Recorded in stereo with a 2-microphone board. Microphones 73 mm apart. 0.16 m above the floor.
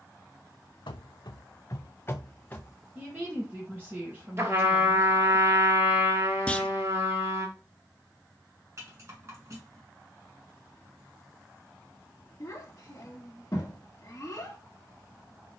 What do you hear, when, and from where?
0.9 s running footsteps: 80° left, 0.5 m; by 2.7 s 20° left (ahead or behind), 1.1 m
3.0 s a woman speaking: 30° right (ahead or behind), 3 m
4.4 s a trumpet: 35° right (ahead or behind), 0.9 m
6.5 s a clunk: 15° left (ahead or behind), 0.5 m
8.8 s a rattle: 40° right (ahead or behind), 2 m
12.4 s a child speaking: 35° left (ahead or behind), 1.4 m